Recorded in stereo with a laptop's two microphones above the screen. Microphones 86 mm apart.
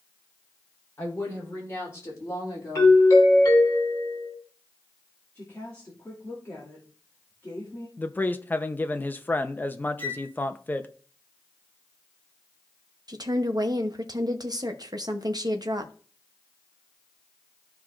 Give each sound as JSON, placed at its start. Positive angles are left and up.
{"t": 1.0, "sound": "a woman speaking", "side_deg": 25, "distance_m": 4.0}
{"t": 2.8, "sound": "a doorbell", "side_deg": 40, "distance_m": 3.0}
{"t": 5.3, "sound": "a woman speaking", "side_deg": 30, "distance_m": 2.5}
{"t": 8.0, "sound": "a man speaking", "side_deg": 20, "distance_m": 0.7}
{"t": 10.0, "sound": "a flute", "side_deg": 40, "distance_m": 3.5}
{"t": 13.1, "sound": "a woman speaking", "side_deg": -50, "distance_m": 0.8}